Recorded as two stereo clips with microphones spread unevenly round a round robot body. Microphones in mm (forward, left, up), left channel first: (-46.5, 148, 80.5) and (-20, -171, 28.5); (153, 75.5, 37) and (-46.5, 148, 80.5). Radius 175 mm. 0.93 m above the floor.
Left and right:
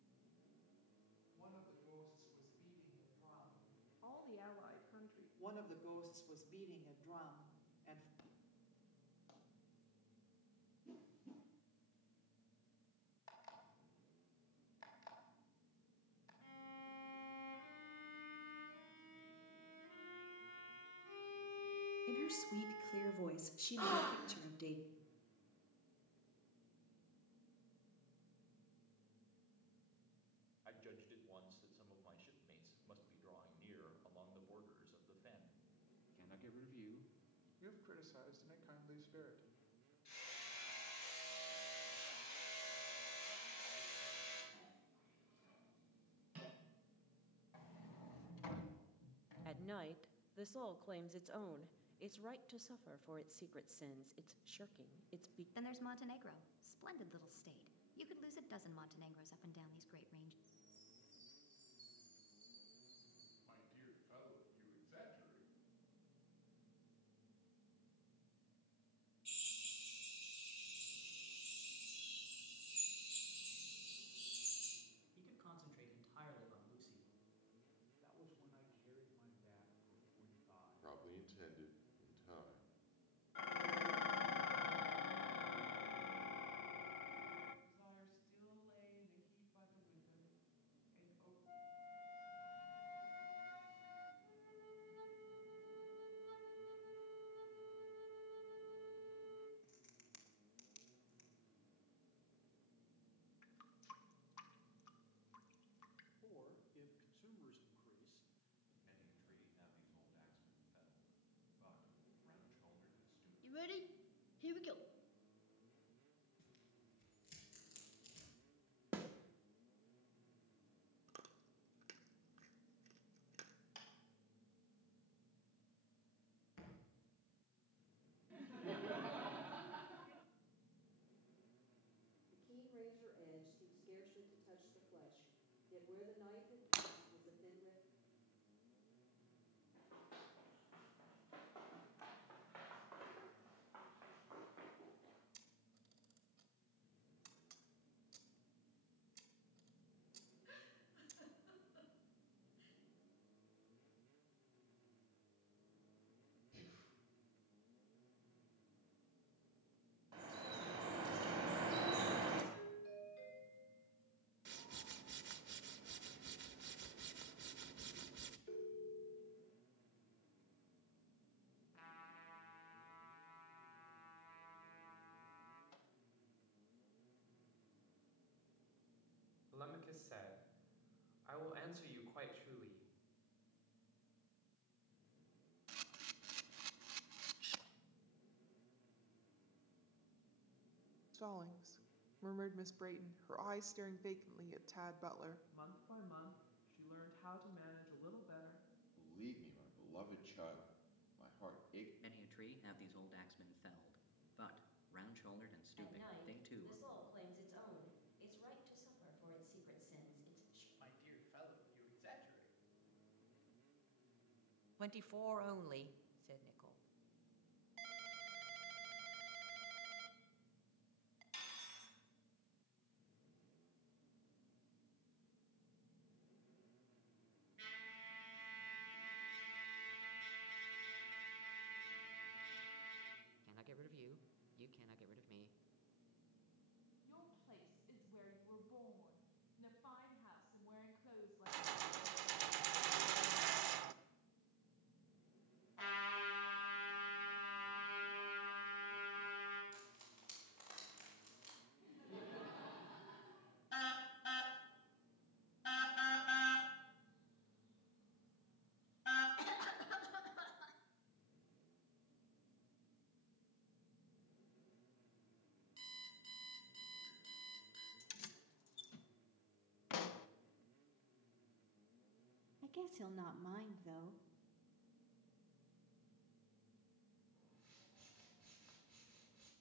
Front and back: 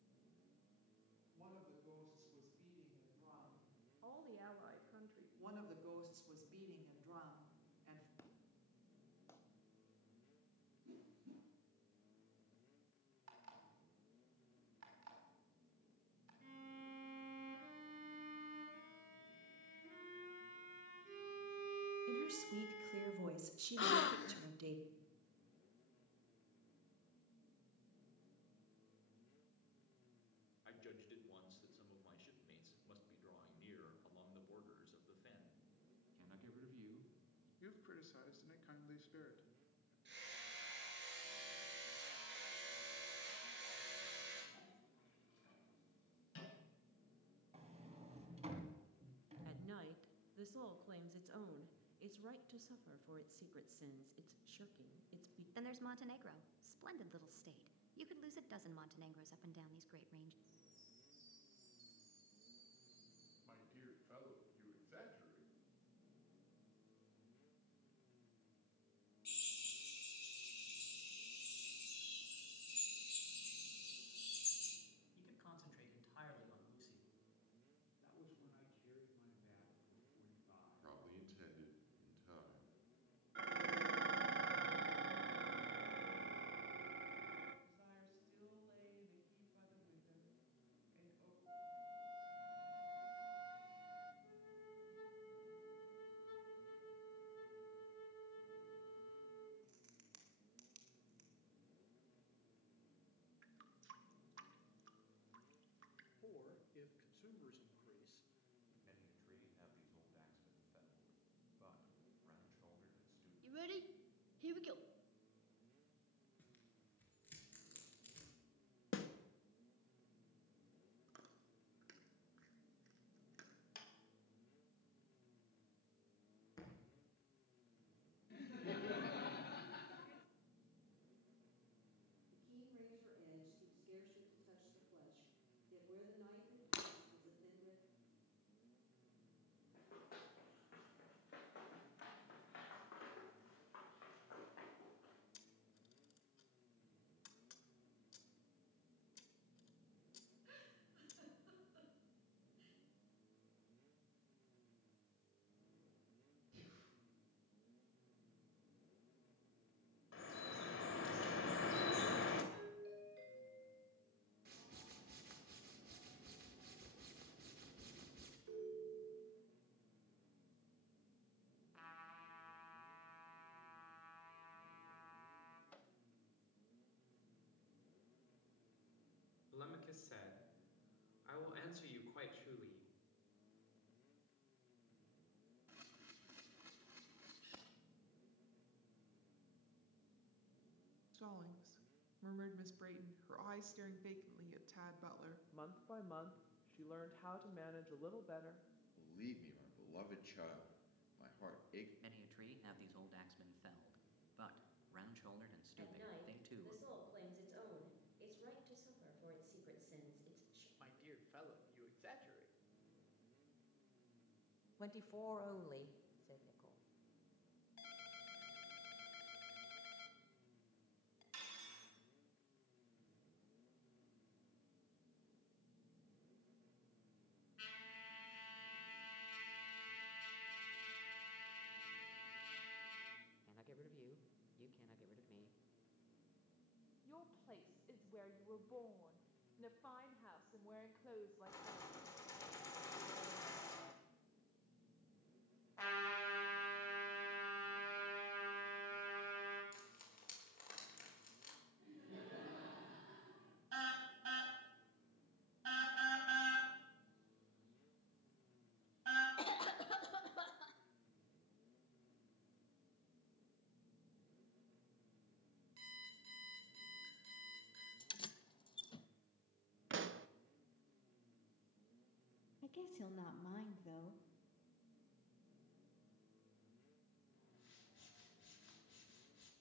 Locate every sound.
1.3 s a woman speaking: 110° left, 8.5 m; by 3.7 s 95° left, 8 m
4.0 s a woman speaking: 140° left, 1.3 m
5.4 s a woman speaking: 165° left, 3 m
8.2 s an explosion: 60° left, 1.8 m
10.8 s a whoosh: straight behind, 8.5 m
13.3 s an alarm clock: 175° left, 4 m
16.4 s a violin: 110° left, 5.5 m
22.1 s a woman speaking: 160° left, 2.0 m
23.8 s a gasp: 15° left, 0.8 m
30.6 s a man speaking: 5° right, 2.5 m
36.1 s a man speaking: 160° left, 2.0 m
37.6 s a man speaking: 10° right, 1.9 m
40.0 s hammering: 130° left, 4 m
44.5 s a clink: straight ahead, 9 m
47.5 s a sliding door: 105° left, 2 m
49.5 s a woman speaking: 170° right, 0.9 m
55.5 s a woman speaking: 145° left, 0.9 m
60.4 s a chime: straight behind, 5.5 m
63.5 s a man speaking: 80° left, 7 m
69.2 s a drill: 20° left, 9 m
75.2 s a man speaking: 10° right, 3.5 m
78.0 s a man speaking: straight ahead, 2.5 m
80.7 s a man speaking: 170° left, 2.5 m
83.3 s dishes clattering: 125° left, 1.0 m
87.7 s a woman speaking: 125° left, 5.5 m
91.5 s a flute: 95° left, 1.6 m
94.2 s a flute: 25° right, 1.7 m
99.6 s a crack: 150° left, 2.0 m
103.4 s a running tap: 130° left, 1.2 m
106.2 s a man speaking: 20° left, 2.5 m
108.8 s a man speaking: 80° left, 4.5 m
113.4 s a child speaking: 150° left, 1.1 m
116.4 s tearing paper: 65° left, 4 m
118.9 s a snare drum: straight ahead, 1.4 m
121.1 s chewing: 150° right, 1.0 m
123.8 s a clap: 25° left, 3 m
126.6 s a thud: 55° left, 4.5 m
128.3 s laughter: 5° right, 1.2 m
132.3 s a woman speaking: 170° left, 3 m
136.7 s breaking glass: 60° right, 1.0 m
139.7 s running footsteps: 30° left, 5 m; by 145.2 s 10° right, 5 m
145.3 s a camera shutter: 25° right, 1.6 m
150.4 s a giggle: 150° left, 5 m
156.5 s breathing: 155° left, 6 m
160.1 s dripping: 10° right, 2.5 m
162.5 s a doorbell: 115° left, 5.5 m
164.4 s a whoosh: 140° right, 0.9 m
168.5 s a ringtone: 160° left, 3 m
171.7 s a trumpet: 75° left, 4 m
175.7 s a microwave: 60° left, 1.7 m
179.5 s a man speaking: 5° right, 3 m
185.7 s a camera shutter: 125° right, 0.5 m
191.1 s a woman speaking: 160° right, 0.9 m
195.5 s a woman speaking: 55° left, 1.4 m
199.0 s a man speaking: 20° left, 2 m
202.0 s a man speaking: 150° left, 1.6 m
205.8 s a woman speaking: 120° left, 5 m
210.8 s a man speaking: 75° left, 3.5 m
214.8 s a woman speaking: 85° right, 0.9 m
217.8 s a ringtone: 45° right, 1.3 m
221.3 s cutlery clinking: 165° left, 5 m
227.6 s a trumpet: 10° right, 4 m
233.4 s a man speaking: 95° right, 0.9 m
237.1 s a woman speaking: 60° left, 1.6 m
241.5 s keys jangling: 100° right, 0.7 m
245.8 s a trumpet: 55° left, 8 m
249.7 s frying: 25° left, 4.5 m
251.8 s laughter: 135° left, 7.5 m
253.7 s a car horn: 150° left, 3.5 m
259.4 s a cough: 40° left, 1.8 m
265.8 s an alarm clock: 170° left, 7 m
268.0 s keys jangling: 50° left, 0.8 m
269.9 s a pop: 125° left, 0.7 m
272.6 s a woman speaking: 40° right, 0.9 m
277.3 s a whoosh: 5° left, 3.5 m